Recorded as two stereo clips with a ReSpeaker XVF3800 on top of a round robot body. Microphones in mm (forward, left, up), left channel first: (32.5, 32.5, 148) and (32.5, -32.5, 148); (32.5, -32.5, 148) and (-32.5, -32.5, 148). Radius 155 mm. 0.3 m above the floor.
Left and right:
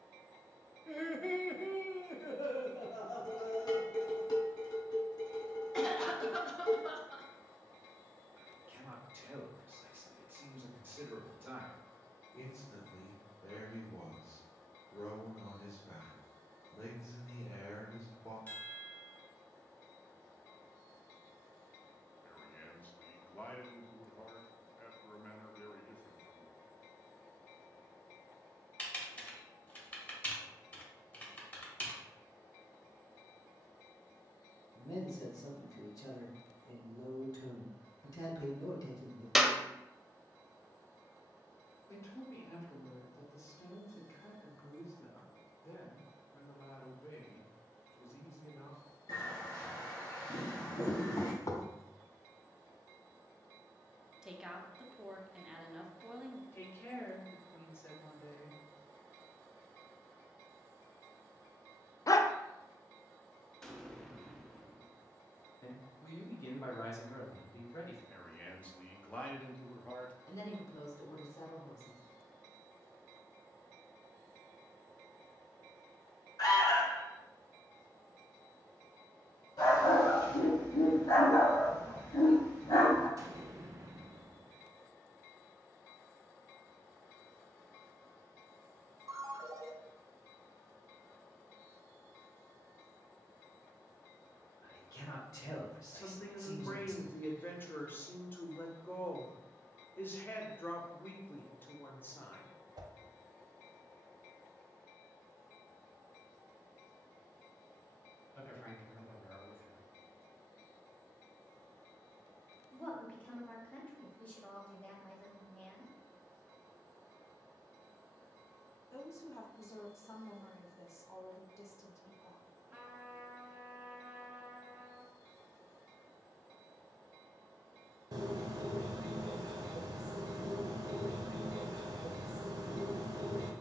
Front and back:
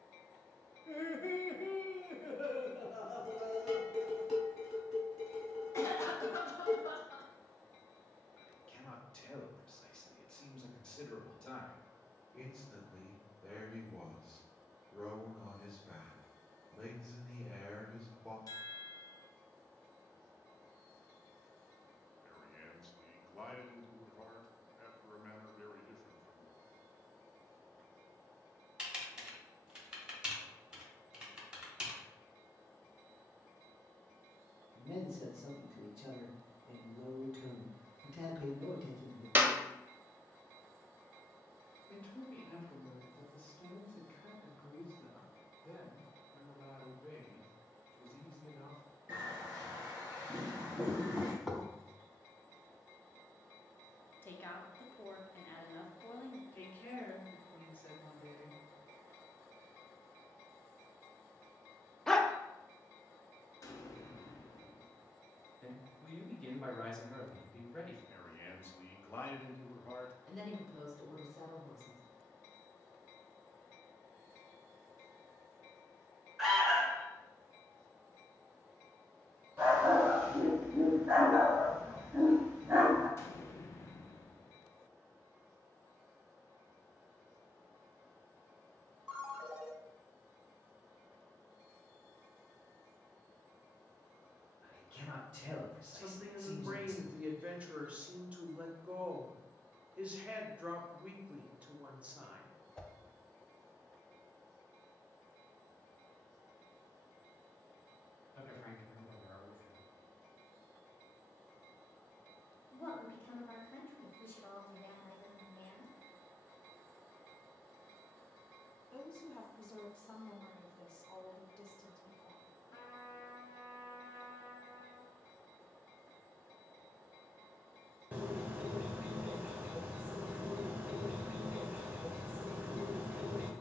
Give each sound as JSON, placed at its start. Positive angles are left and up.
{"t": 0.9, "sound": "laughter", "azimuth_deg": -10, "distance_m": 1.1}
{"t": 3.2, "sound": "dishes clattering", "azimuth_deg": 90, "distance_m": 2.0}
{"t": 5.7, "sound": "a cough", "azimuth_deg": 10, "distance_m": 1.2}
{"t": 8.4, "sound": "a man speaking", "azimuth_deg": -65, "distance_m": 1.3}
{"t": 12.3, "sound": "a man speaking", "azimuth_deg": 75, "distance_m": 1.7}
{"t": 18.5, "sound": "a chime", "azimuth_deg": 30, "distance_m": 0.8}
{"t": 22.2, "sound": "a man speaking", "azimuth_deg": 75, "distance_m": 1.0}
{"t": 28.8, "sound": "typing on a keyboard", "azimuth_deg": 120, "distance_m": 1.5}
{"t": 34.8, "sound": "a man speaking", "azimuth_deg": 100, "distance_m": 2.5}
{"t": 39.4, "sound": "a clap", "azimuth_deg": -175, "distance_m": 0.9}
{"t": 41.9, "sound": "a woman speaking", "azimuth_deg": 65, "distance_m": 2.0}
{"t": 45.6, "sound": "a man speaking", "azimuth_deg": 70, "distance_m": 1.6}
{"t": 49.1, "sound": "a bird", "azimuth_deg": 110, "distance_m": 2.5}
{"t": 50.9, "sound": "knocking", "azimuth_deg": 95, "distance_m": 0.7}
{"t": 54.2, "sound": "a woman speaking", "azimuth_deg": -15, "distance_m": 1.1}
{"t": 56.5, "sound": "a woman speaking", "azimuth_deg": 55, "distance_m": 1.5}
{"t": 62.1, "sound": "a dog barking", "azimuth_deg": 80, "distance_m": 0.5}
{"t": 63.6, "sound": "an explosion", "azimuth_deg": 10, "distance_m": 1.0}
{"t": 65.6, "sound": "a man speaking", "azimuth_deg": 75, "distance_m": 1.5}
{"t": 68.1, "sound": "a man speaking", "azimuth_deg": 30, "distance_m": 1.1}
{"t": 70.3, "sound": "a woman speaking", "azimuth_deg": 95, "distance_m": 2.0}
{"t": 76.4, "sound": "an alarm", "azimuth_deg": 90, "distance_m": 1.2}
{"t": 79.6, "sound": "a dog barking", "azimuth_deg": 110, "distance_m": 2.5}
{"t": 83.2, "sound": "an explosion", "azimuth_deg": -50, "distance_m": 0.5}
{"t": 89.1, "sound": "a ringtone", "azimuth_deg": -100, "distance_m": 1.0}
{"t": 94.6, "sound": "a man speaking", "azimuth_deg": 95, "distance_m": 2.5}
{"t": 95.9, "sound": "a woman speaking", "azimuth_deg": 120, "distance_m": 1.0}
{"t": 102.8, "sound": "a whoosh", "azimuth_deg": -80, "distance_m": 0.6}
{"t": 108.3, "sound": "a man speaking", "azimuth_deg": 45, "distance_m": 1.7}
{"t": 112.7, "sound": "a woman speaking", "azimuth_deg": 35, "distance_m": 1.7}
{"t": 118.9, "sound": "a woman speaking", "azimuth_deg": 70, "distance_m": 1.3}
{"t": 122.7, "sound": "a trumpet", "azimuth_deg": -25, "distance_m": 1.1}
{"t": 128.1, "sound": "a bird", "azimuth_deg": -115, "distance_m": 0.5}